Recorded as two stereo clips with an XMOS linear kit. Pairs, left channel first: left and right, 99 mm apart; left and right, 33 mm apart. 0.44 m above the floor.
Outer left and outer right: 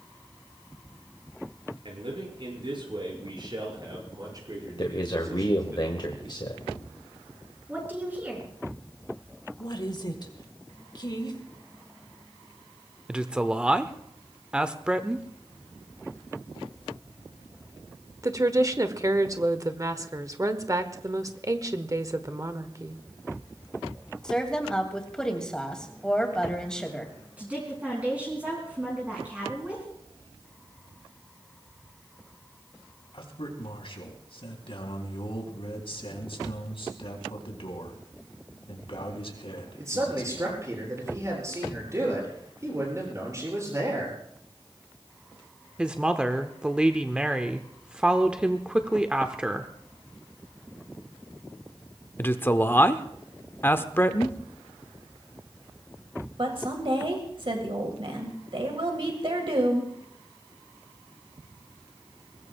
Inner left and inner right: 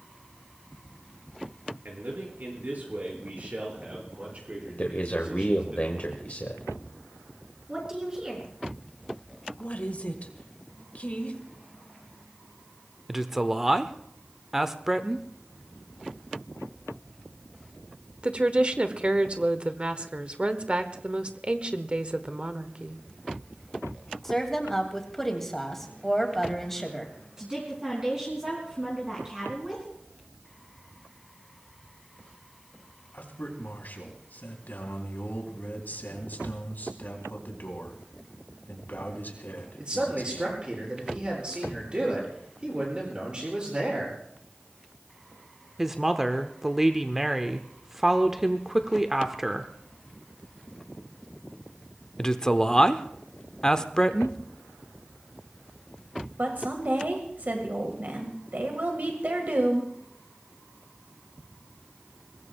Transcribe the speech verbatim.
And living in this way, we shall have much greater. There is a real danger, he said. What do you hear? What is it, Keith? It's a lie? Asked Breton. The tradition of carriage loads of maskers runs back to the most ancient days of the monarchy. Serve them up with pudding sauce or butter and sugar. To dig the foundations out from under that cabin with? Cuthbert Marshall sat down on the old red sandstone step of the door and bowed his head. It suddenly struck Peter that if he hadn't seen her do it, he wouldn't have known she was there. His mother, the Lady Mary, followed him quickly after. It is a lie? Asked Breton. But someday, said the old man, they will meet their doom.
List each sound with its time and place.
1.9 s a man speaking: 65° right (ahead or behind), 6.5 m; by 5.8 s 35° right (ahead or behind), 8.5 m
4.8 s a man speaking: 50° left (ahead or behind), 1.5 m
7.7 s a woman speaking: 20° right (ahead or behind), 6 m
9.6 s a woman speaking: 45° left (ahead or behind), 2 m
13.1 s a man speaking: 10° right (ahead or behind), 0.9 m
18.2 s a woman speaking: 35° right (ahead or behind), 1.2 m
24.2 s a woman speaking: 10° left (ahead or behind), 3 m
27.4 s a woman speaking: 15° right (ahead or behind), 4 m
33.1 s a man speaking: 65° left (ahead or behind), 3.5 m
39.8 s a man speaking: 30° right (ahead or behind), 7.5 m
45.8 s a woman speaking: 10° right (ahead or behind), 0.8 m
52.2 s a man speaking: 25° left (ahead or behind), 0.9 m
56.4 s a woman speaking: 65° right (ahead or behind), 2 m